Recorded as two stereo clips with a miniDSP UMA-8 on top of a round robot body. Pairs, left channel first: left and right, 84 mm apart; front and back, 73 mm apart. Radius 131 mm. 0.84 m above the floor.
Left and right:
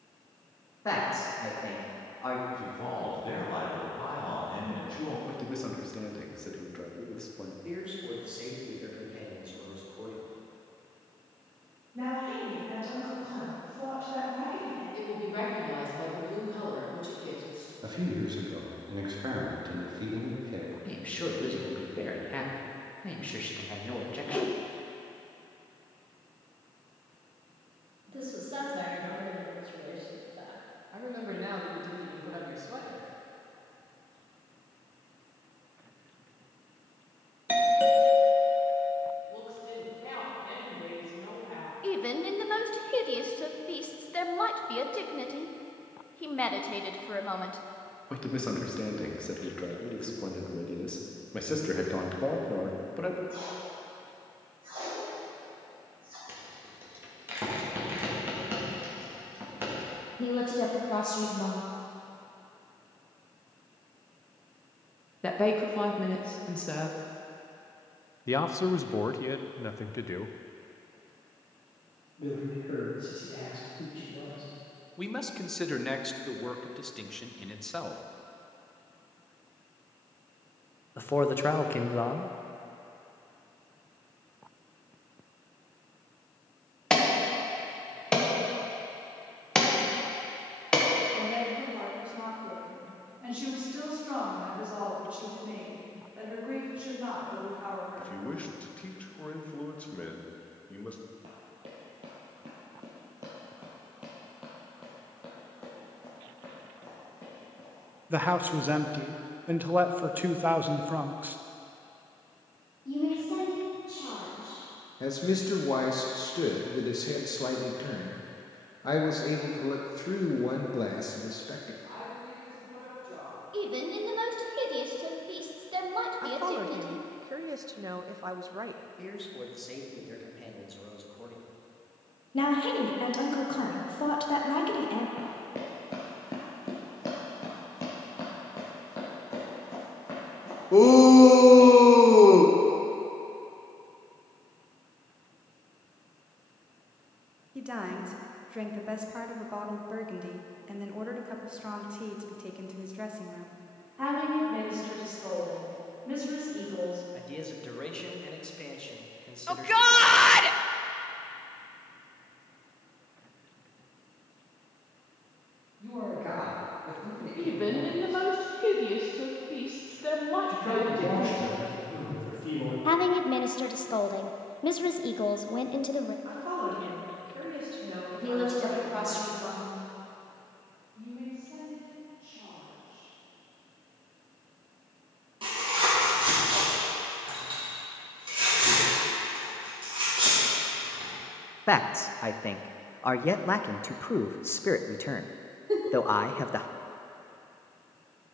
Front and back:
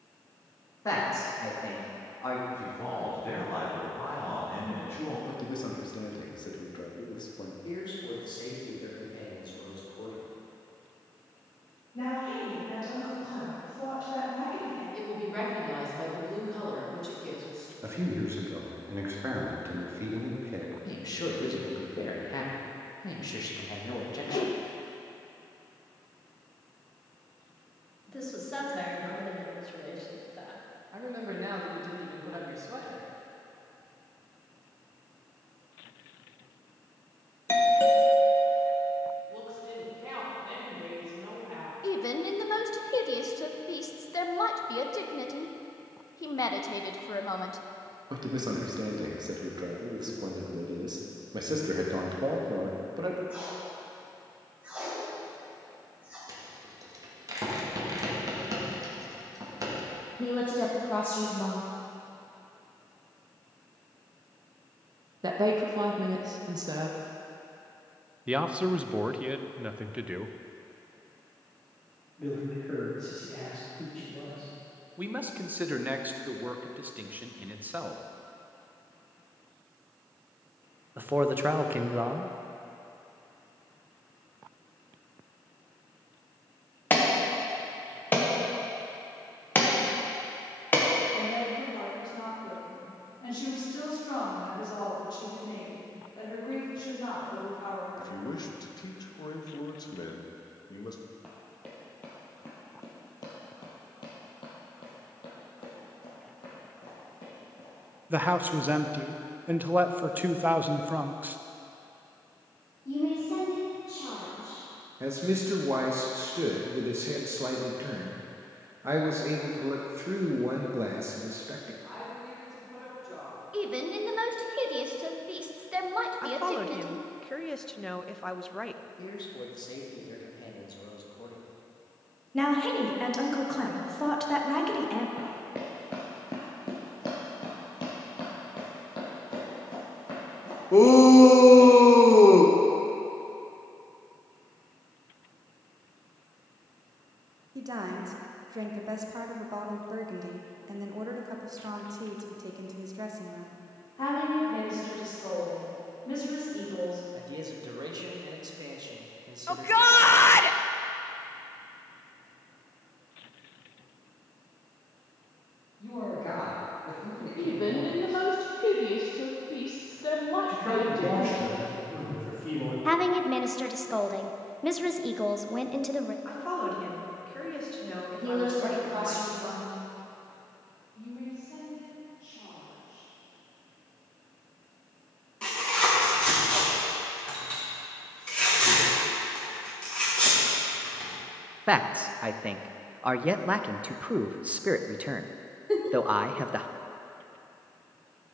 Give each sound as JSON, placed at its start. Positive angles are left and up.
{"t": 0.8, "sound": "a man speaking", "azimuth_deg": 40, "distance_m": 2.0}
{"t": 2.5, "sound": "a man speaking", "azimuth_deg": 60, "distance_m": 2.0}
{"t": 5.3, "sound": "a man speaking", "azimuth_deg": 5, "distance_m": 1.3}
{"t": 7.6, "sound": "a man speaking", "azimuth_deg": -15, "distance_m": 2.5}
{"t": 11.9, "sound": "a woman speaking", "azimuth_deg": -30, "distance_m": 3.0}
{"t": 14.9, "sound": "a woman speaking", "azimuth_deg": 85, "distance_m": 3.0}
{"t": 17.8, "sound": "a man speaking", "azimuth_deg": -125, "distance_m": 1.4}
{"t": 20.9, "sound": "a man speaking", "azimuth_deg": 15, "distance_m": 1.5}
{"t": 24.3, "sound": "a whoosh", "azimuth_deg": 15, "distance_m": 0.7}
{"t": 28.1, "sound": "a woman speaking", "azimuth_deg": -80, "distance_m": 2.0}
{"t": 30.9, "sound": "a man speaking", "azimuth_deg": -140, "distance_m": 1.5}
{"t": 37.5, "sound": "a doorbell", "azimuth_deg": -35, "distance_m": 1.2}
{"t": 39.3, "sound": "a woman speaking", "azimuth_deg": 135, "distance_m": 3.0}
{"t": 41.8, "sound": "a woman speaking", "azimuth_deg": 20, "distance_m": 0.8}
{"t": 48.1, "sound": "a man speaking", "azimuth_deg": 165, "distance_m": 1.2}
{"t": 53.3, "sound": "tape being pulled", "azimuth_deg": -110, "distance_m": 3.0}
{"t": 56.3, "sound": "a rattle", "azimuth_deg": -150, "distance_m": 1.8}
{"t": 60.2, "sound": "a woman speaking", "azimuth_deg": 70, "distance_m": 1.0}
{"t": 65.2, "sound": "a woman speaking", "azimuth_deg": 165, "distance_m": 0.8}
{"t": 68.3, "sound": "a man speaking", "azimuth_deg": 115, "distance_m": 0.5}
{"t": 72.2, "sound": "a man speaking", "azimuth_deg": 85, "distance_m": 1.6}
{"t": 75.0, "sound": "a man speaking", "azimuth_deg": 170, "distance_m": 0.8}
{"t": 81.0, "sound": "a man speaking", "azimuth_deg": 135, "distance_m": 0.7}
{"t": 86.9, "sound": "an alarm", "azimuth_deg": 20, "distance_m": 1.7}
{"t": 91.1, "sound": "a woman speaking", "azimuth_deg": -15, "distance_m": 3.0}
{"t": 98.0, "sound": "a man speaking", "azimuth_deg": 15, "distance_m": 1.0}
{"t": 101.2, "sound": "running footsteps", "azimuth_deg": -80, "distance_m": 1.8}
{"t": 108.1, "sound": "a man speaking", "azimuth_deg": -140, "distance_m": 0.6}
{"t": 112.8, "sound": "a woman speaking", "azimuth_deg": 40, "distance_m": 2.0}
{"t": 115.0, "sound": "a man speaking", "azimuth_deg": 130, "distance_m": 0.6}
{"t": 121.8, "sound": "a woman speaking", "azimuth_deg": -90, "distance_m": 2.5}
{"t": 123.5, "sound": "a woman speaking", "azimuth_deg": -105, "distance_m": 0.9}
{"t": 126.2, "sound": "a woman speaking", "azimuth_deg": -80, "distance_m": 0.6}
{"t": 129.0, "sound": "a man speaking", "azimuth_deg": 0, "distance_m": 1.4}
{"t": 132.3, "sound": "a woman speaking", "azimuth_deg": 85, "distance_m": 1.1}
{"t": 135.2, "sound": "running footsteps", "azimuth_deg": 165, "distance_m": 0.8}
{"t": 140.7, "sound": "a shout", "azimuth_deg": 45, "distance_m": 0.7}
{"t": 147.6, "sound": "a woman speaking", "azimuth_deg": -165, "distance_m": 1.1}
{"t": 154.0, "sound": "a woman speaking", "azimuth_deg": -20, "distance_m": 3.0}
{"t": 157.1, "sound": "a man speaking", "azimuth_deg": 170, "distance_m": 1.2}
{"t": 159.5, "sound": "a shout", "azimuth_deg": 10, "distance_m": 0.5}
{"t": 165.8, "sound": "a man speaking", "azimuth_deg": -20, "distance_m": 1.9}
{"t": 167.4, "sound": "a woman speaking", "azimuth_deg": 15, "distance_m": 0.7}
{"t": 170.5, "sound": "a man speaking", "azimuth_deg": 85, "distance_m": 1.9}
{"t": 172.8, "sound": "a woman speaking", "azimuth_deg": 90, "distance_m": 0.6}
{"t": 176.2, "sound": "a woman speaking", "azimuth_deg": -80, "distance_m": 2.0}
{"t": 178.2, "sound": "a woman speaking", "azimuth_deg": -175, "distance_m": 2.5}
{"t": 180.9, "sound": "a woman speaking", "azimuth_deg": -35, "distance_m": 2.5}
{"t": 185.4, "sound": "tearing paper", "azimuth_deg": -75, "distance_m": 2.5}
{"t": 191.7, "sound": "a man speaking", "azimuth_deg": 125, "distance_m": 0.5}
{"t": 195.7, "sound": "a giggle", "azimuth_deg": -105, "distance_m": 1.4}